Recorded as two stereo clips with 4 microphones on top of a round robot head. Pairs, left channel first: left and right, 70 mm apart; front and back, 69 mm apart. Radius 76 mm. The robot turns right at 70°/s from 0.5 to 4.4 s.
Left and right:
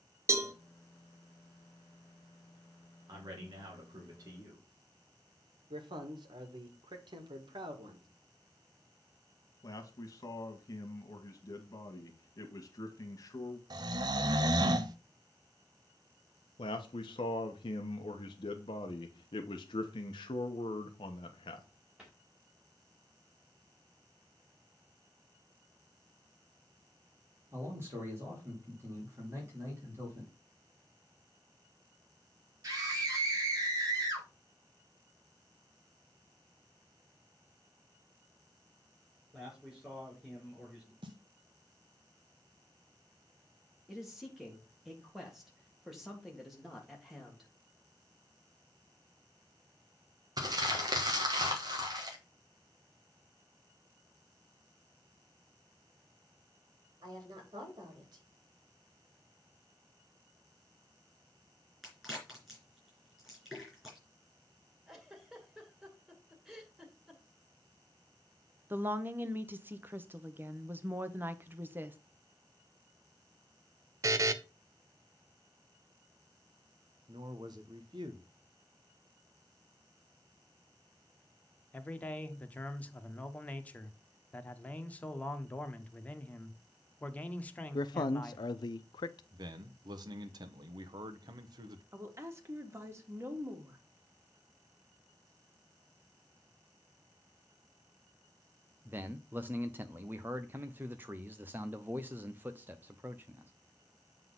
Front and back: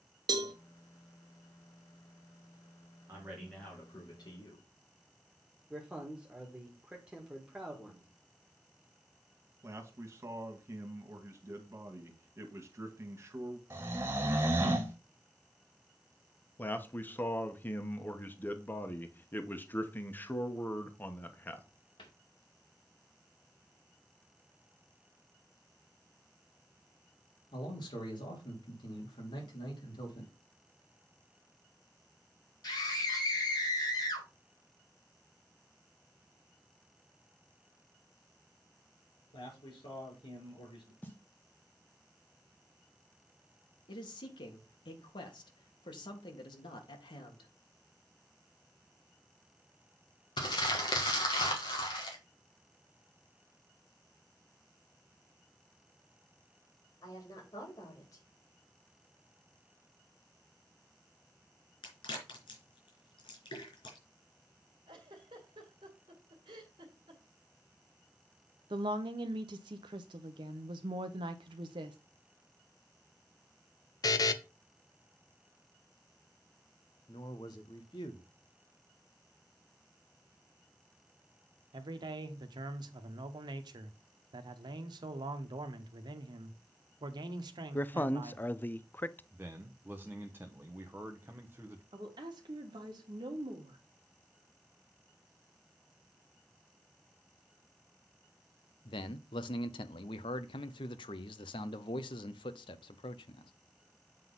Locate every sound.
0.3 s a cowbell: 140° right, 1.1 m; by 0.5 s 135° right, 1.1 m
3.1 s a man speaking: 115° right, 2 m; by 4.6 s 25° right, 2 m
5.7 s a man speaking: 100° right, 1.7 m
9.6 s a man speaking: 130° left, 1.7 m
13.7 s snoring: 115° right, 0.7 m
16.6 s a man speaking: 65° left, 1.1 m
22.0 s a cupboard door: 5° right, 1.9 m
27.5 s a man speaking: 25° right, 2.5 m
32.6 s a scream: 40° right, 3 m
39.3 s a man speaking: 10° right, 5.5 m
41.0 s a snare drum: 75° right, 1.0 m
43.9 s a man speaking: straight ahead, 1.8 m
50.4 s crumpling: 40° right, 1.3 m
57.0 s a woman speaking: 50° right, 4 m
61.8 s a crack: straight ahead, 4 m
64.9 s a giggle: 170° right, 1.9 m
68.7 s a woman speaking: 150° right, 0.9 m
74.0 s a buzzer: 40° right, 0.6 m
77.1 s a man speaking: 45° right, 0.8 m
81.7 s a man speaking: 160° left, 1.2 m
87.7 s a man speaking: 65° left, 0.6 m
89.3 s a man speaking: 110° right, 1.0 m
91.9 s a woman speaking: 140° right, 1.7 m
98.8 s a man speaking: 20° right, 0.6 m